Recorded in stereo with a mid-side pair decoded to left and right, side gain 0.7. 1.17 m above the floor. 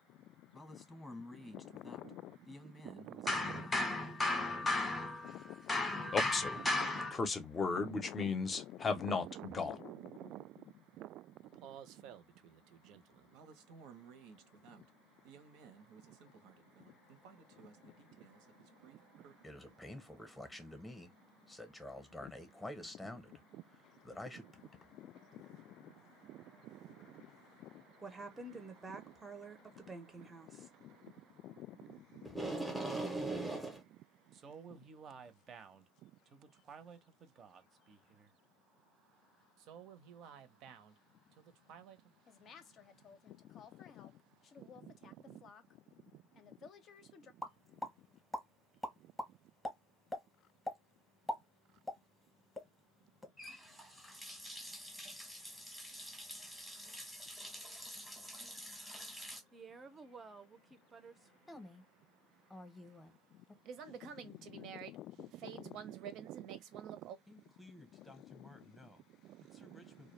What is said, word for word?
While the storm raged without, the young man was... Oh, so, cursed word, which means, have not got. A pause fell between the two gentlemen. While the storm raged without, the young man, who was a simple-hearted fellow, confided to us the details of his brief... It is a painful reflection to me, said Charles Darnay, quite astounded, that I should... What happened in the back parlor of the banking house. So will he lie bound till the twilight of the gods be here. So will he lie bound till the twilight of... His master had told him to call for help should a wolf attack the flock, and the villagers would drop... The air of a well will keep butters... Tell me, are you, uh... It is unbecoming to be married. Fades one's ribbons and makes one look old. It seemed clear to Doctor Martin, no. But Sir Richmond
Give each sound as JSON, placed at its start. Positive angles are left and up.
{"t": 0.5, "sound": "a man speaking", "azimuth_deg": 10, "distance_m": 0.9}
{"t": 3.3, "sound": "hammering", "azimuth_deg": 20, "distance_m": 0.8}
{"t": 6.1, "sound": "a man speaking", "azimuth_deg": 30, "distance_m": 0.6}
{"t": 11.4, "sound": "a man speaking", "azimuth_deg": -60, "distance_m": 0.6}
{"t": 13.3, "sound": "a man speaking", "azimuth_deg": -65, "distance_m": 0.7}
{"t": 19.4, "sound": "a man speaking", "azimuth_deg": 10, "distance_m": 0.8}
{"t": 24.5, "sound": "keys jangling", "azimuth_deg": 25, "distance_m": 0.8}
{"t": 28.0, "sound": "a woman speaking", "azimuth_deg": -10, "distance_m": 0.6}
{"t": 32.2, "sound": "tape being pulled", "azimuth_deg": 0, "distance_m": 0.6}
{"t": 34.3, "sound": "a man speaking", "azimuth_deg": -35, "distance_m": 0.6}
{"t": 39.6, "sound": "a man speaking", "azimuth_deg": -60, "distance_m": 0.7}
{"t": 42.3, "sound": "a woman speaking", "azimuth_deg": 45, "distance_m": 0.6}
{"t": 47.4, "sound": "a pop", "azimuth_deg": 5, "distance_m": 0.9}
{"t": 53.4, "sound": "a running tap", "azimuth_deg": 0, "distance_m": 0.8}
{"t": 59.5, "sound": "a woman speaking", "azimuth_deg": -20, "distance_m": 0.6}
{"t": 61.5, "sound": "a woman speaking", "azimuth_deg": 10, "distance_m": 0.8}
{"t": 63.6, "sound": "a woman speaking", "azimuth_deg": -55, "distance_m": 0.7}
{"t": 67.3, "sound": "a man speaking", "azimuth_deg": 10, "distance_m": 0.9}